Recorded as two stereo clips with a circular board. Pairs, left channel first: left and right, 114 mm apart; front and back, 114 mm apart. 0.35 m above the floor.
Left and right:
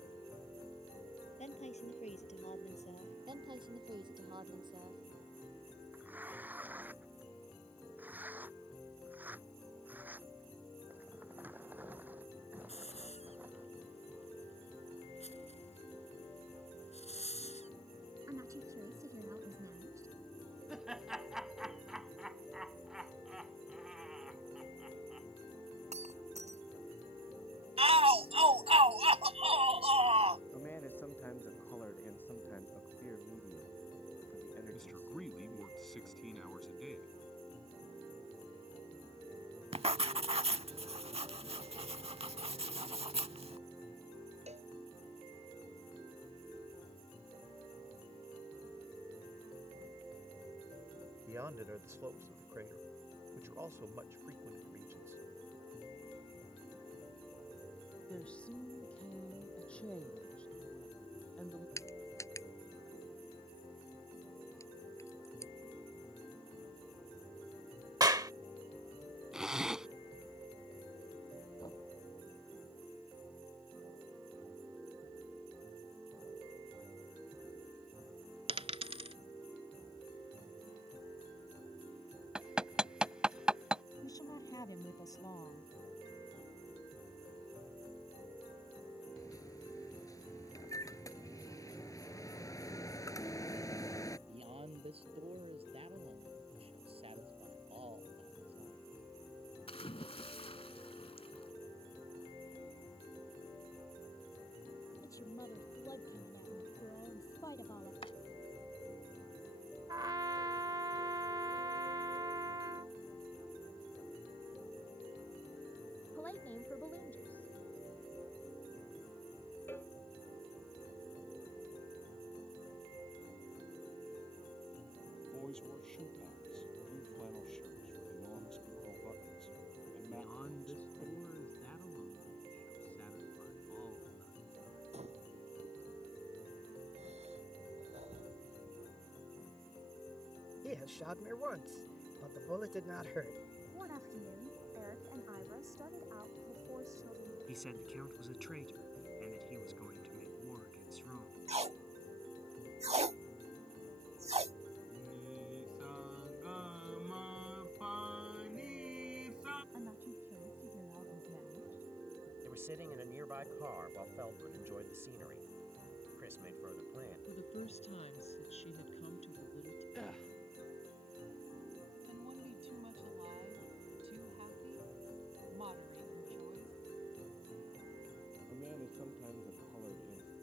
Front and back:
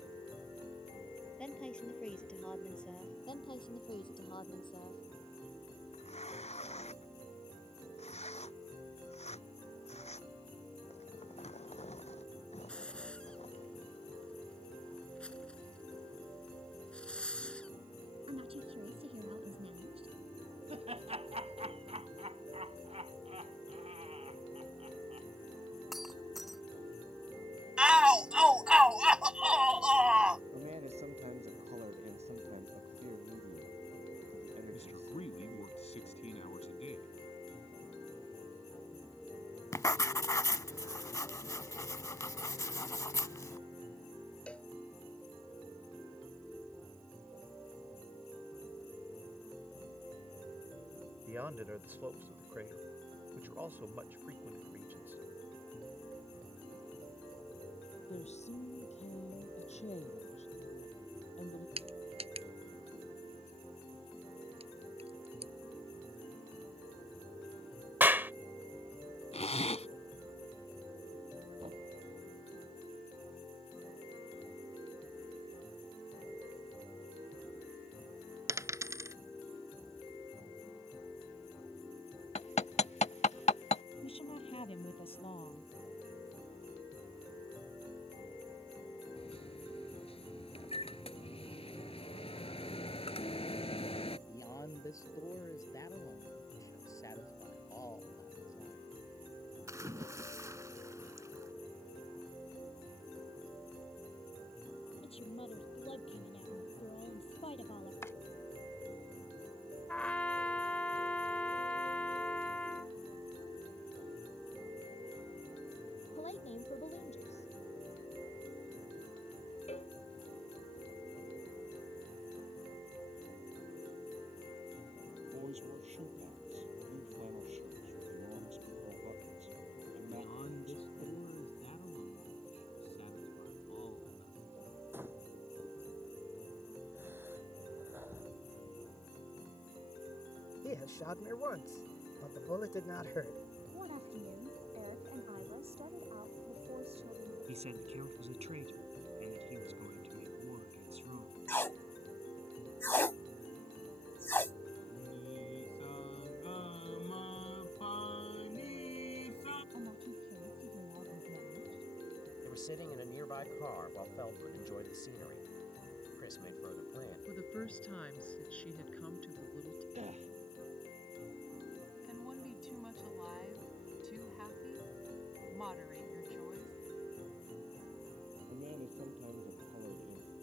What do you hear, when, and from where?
1.4 s a woman speaking: 80° left
3.3 s a woman speaking: 45° right
5.9 s tearing paper: 15° right
12.7 s a hiss: 80° left
18.3 s a woman speaking: 150° right
20.7 s laughter: 175° right
25.9 s breaking glass: 90° right
27.8 s a shout: 100° right
30.5 s a man speaking: 160° left
34.7 s a man speaking: straight ahead
39.7 s writing: 60° right
44.5 s a cowbell: 80° right
51.3 s a man speaking: 130° right
58.1 s a woman speaking: 10° left
61.8 s crushing: 155° left
68.0 s a clap: 120° right
69.3 s a zipper: 5° right
71.6 s knocking: 145° left
78.5 s a dropped coin: 120° right
82.3 s hammering: 10° right
84.0 s a woman speaking: 30° left
89.2 s a microwave: 30° left
94.3 s a man speaking: 60° right
99.7 s a splash: 120° left
105.0 s a woman speaking: 30° left
108.0 s chopping: 65° left
109.9 s a trumpet: 70° right
116.1 s a woman speaking: 15° left
119.7 s a cowbell: 20° left
125.2 s a man speaking: 175° left
130.1 s a man speaking: 15° left
134.9 s breathing: 110° right
140.6 s a man speaking: 5° right
143.7 s a woman speaking: 155° right
147.5 s a man speaking: straight behind
151.5 s tape being pulled: 70° right
154.9 s singing: 10° right
159.7 s a woman speaking: 160° right
162.4 s a man speaking: 30° right
167.3 s a woman speaking: 80° left
169.9 s a gasp: 175° left
172.0 s a woman speaking: 95° right
178.5 s a man speaking: 170° right